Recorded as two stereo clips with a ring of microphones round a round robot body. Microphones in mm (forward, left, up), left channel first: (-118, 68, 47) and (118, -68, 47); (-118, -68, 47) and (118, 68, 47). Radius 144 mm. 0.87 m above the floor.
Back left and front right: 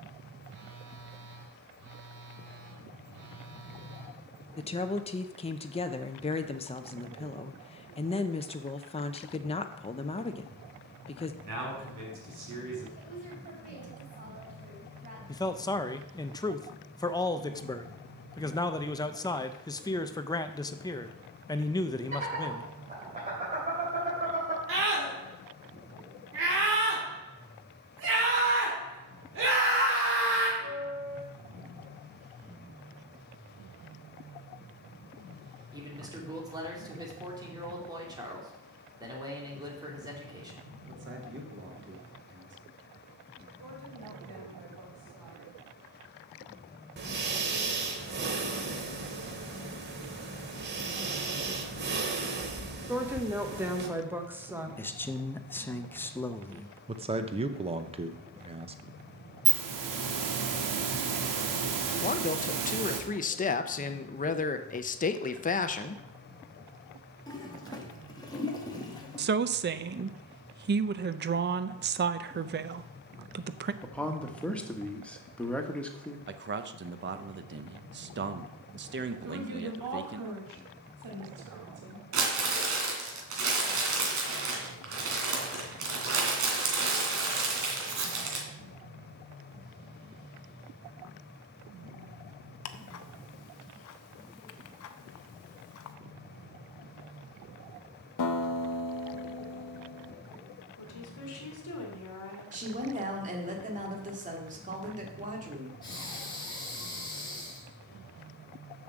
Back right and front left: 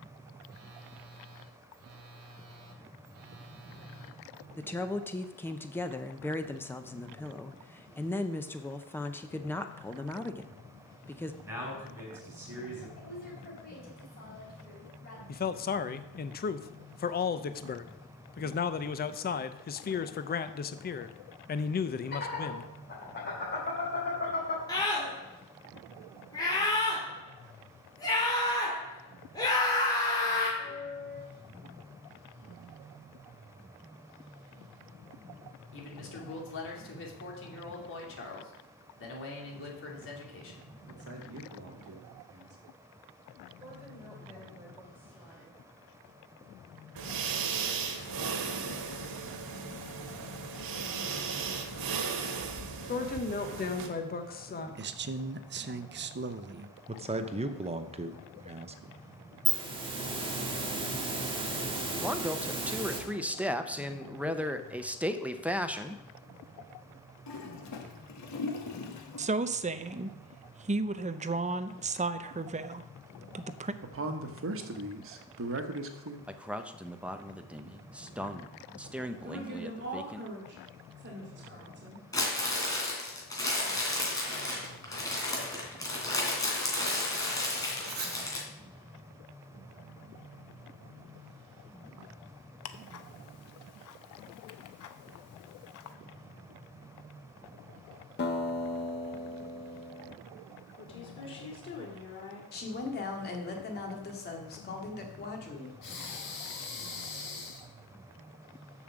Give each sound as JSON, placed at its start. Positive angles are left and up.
{"t": 0.4, "sound": "a phone buzzing", "azimuth_deg": -5, "distance_m": 1.8}
{"t": 4.6, "sound": "a woman speaking", "azimuth_deg": 145, "distance_m": 0.7}
{"t": 11.4, "sound": "a man speaking", "azimuth_deg": -50, "distance_m": 5.5}
{"t": 13.0, "sound": "a woman speaking", "azimuth_deg": -95, "distance_m": 5.0}
{"t": 15.3, "sound": "a man speaking", "azimuth_deg": -145, "distance_m": 0.6}
{"t": 22.1, "sound": "laughter", "azimuth_deg": -95, "distance_m": 3.5}
{"t": 24.7, "sound": "a scream", "azimuth_deg": -75, "distance_m": 3.0}
{"t": 30.6, "sound": "a piano", "azimuth_deg": -65, "distance_m": 5.0}
{"t": 35.7, "sound": "a man speaking", "azimuth_deg": -105, "distance_m": 2.5}
{"t": 40.9, "sound": "a man speaking", "azimuth_deg": 10, "distance_m": 1.7}
{"t": 43.6, "sound": "a woman speaking", "azimuth_deg": -50, "distance_m": 4.5}
{"t": 47.0, "sound": "breathing", "azimuth_deg": 25, "distance_m": 1.1}
{"t": 52.9, "sound": "a woman speaking", "azimuth_deg": -110, "distance_m": 1.2}
{"t": 54.8, "sound": "a man speaking", "azimuth_deg": 70, "distance_m": 0.7}
{"t": 56.9, "sound": "a man speaking", "azimuth_deg": 0, "distance_m": 0.8}
{"t": 59.5, "sound": "a hiss", "azimuth_deg": -45, "distance_m": 1.3}
{"t": 62.0, "sound": "a man speaking", "azimuth_deg": 110, "distance_m": 0.7}
{"t": 67.3, "sound": "a toilet flushing", "azimuth_deg": -135, "distance_m": 1.5}
{"t": 69.2, "sound": "a woman speaking", "azimuth_deg": -20, "distance_m": 0.6}
{"t": 73.8, "sound": "a man speaking", "azimuth_deg": 65, "distance_m": 1.2}
{"t": 76.3, "sound": "a man speaking", "azimuth_deg": -55, "distance_m": 0.8}
{"t": 79.2, "sound": "a woman speaking", "azimuth_deg": -20, "distance_m": 2.5}
{"t": 82.1, "sound": "crumpling", "azimuth_deg": -70, "distance_m": 2.5}
{"t": 87.9, "sound": "writing", "azimuth_deg": -20, "distance_m": 2.0}
{"t": 92.7, "sound": "ticking", "azimuth_deg": 180, "distance_m": 0.8}
{"t": 98.2, "sound": "a guitar", "azimuth_deg": 155, "distance_m": 1.2}
{"t": 100.8, "sound": "a woman speaking", "azimuth_deg": 165, "distance_m": 2.5}
{"t": 102.5, "sound": "a woman speaking", "azimuth_deg": -95, "distance_m": 1.7}
{"t": 105.8, "sound": "breathing", "azimuth_deg": -135, "distance_m": 3.5}